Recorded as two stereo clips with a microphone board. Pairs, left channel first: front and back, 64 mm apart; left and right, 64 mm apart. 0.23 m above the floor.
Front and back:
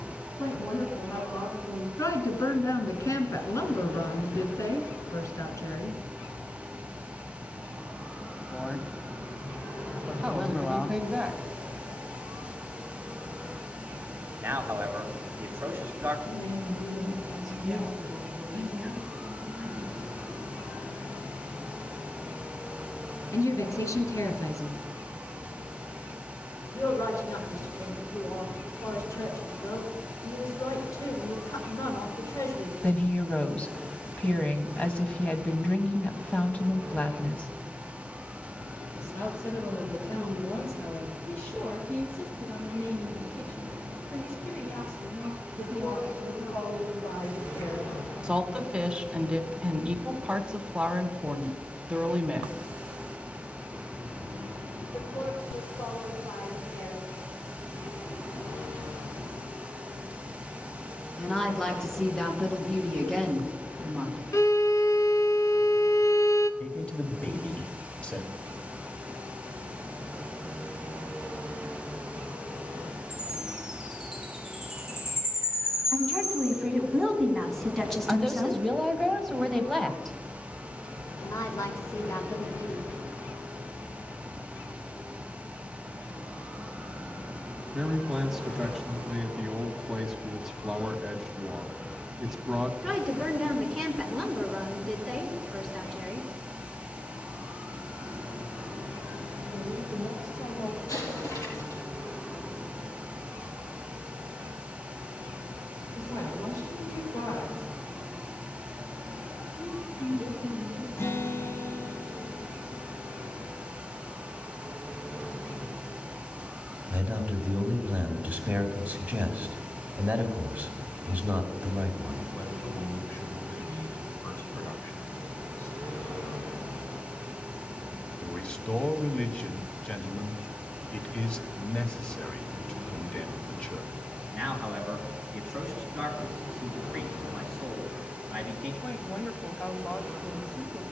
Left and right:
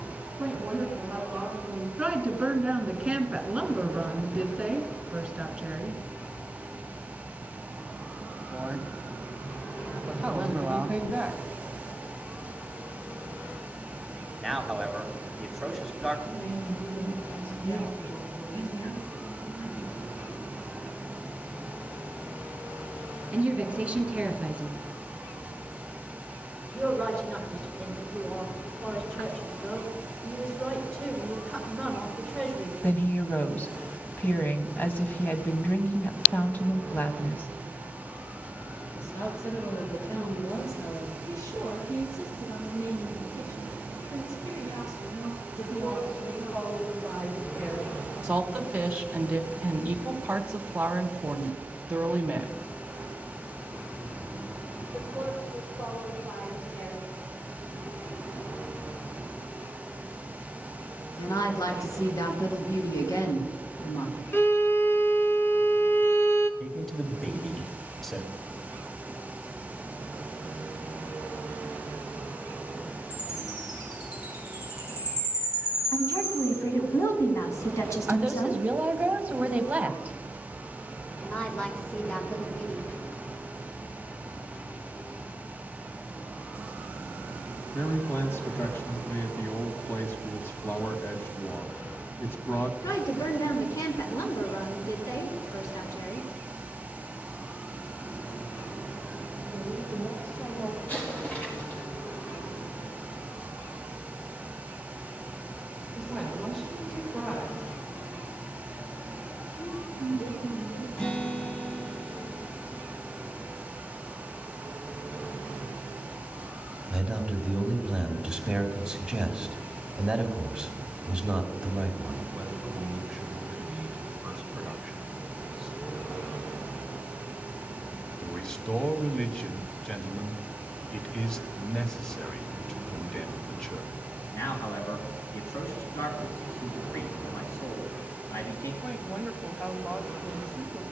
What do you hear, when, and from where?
0.4 s a woman speaking: 15° right, 2.5 m; by 1.9 s 5° left, 2 m
2.0 s a woman speaking: 15° right, 2.5 m
8.5 s a man speaking: 70° right, 0.9 m
10.1 s a man speaking: 125° right, 1.4 m
14.4 s a man speaking: straight behind, 1.4 m
16.3 s a woman speaking: 30° left, 6 m
17.6 s a man speaking: 95° left, 5.5 m
23.3 s a woman speaking: 20° right, 2.5 m
26.7 s a woman speaking: 10° left, 4 m
32.8 s a woman speaking: 55° left, 1.2 m
39.0 s a woman speaking: 50° left, 4.5 m
41.2 s a woman speaking: 65° left, 5.5 m
45.5 s a woman speaking: 30° left, 4.5 m
48.2 s a woman speaking: 135° right, 1.0 m
54.9 s a woman speaking: 40° left, 8.5 m
61.2 s a woman speaking: 85° left, 2.5 m
64.3 s a violin: 35° left, 0.7 m
66.6 s a man speaking: 15° left, 1.1 m
73.1 s a chime: 95° left, 7.5 m
75.9 s a woman speaking: 85° left, 2.5 m
78.1 s a woman speaking: 80° right, 1.3 m
81.2 s a woman speaking: 15° left, 2.5 m
82.9 s whispering: 60° left, 1.0 m
87.7 s a man speaking: 100° left, 1.3 m
92.8 s a woman speaking: 90° left, 2.5 m
99.5 s a woman speaking: 25° left, 5.5 m
100.9 s an explosion: 25° left, 6.5 m
106.0 s a woman speaking: 10° left, 4.5 m
109.6 s a woman speaking: 85° left, 5 m
111.0 s a guitar: 20° left, 0.6 m
116.9 s a man speaking: 150° right, 1.5 m
122.3 s a man speaking: 15° right, 1.9 m
128.2 s a man speaking: 35° left, 0.9 m
134.3 s a man speaking: 95° left, 2 m
138.8 s a woman speaking: 30° left, 1.0 m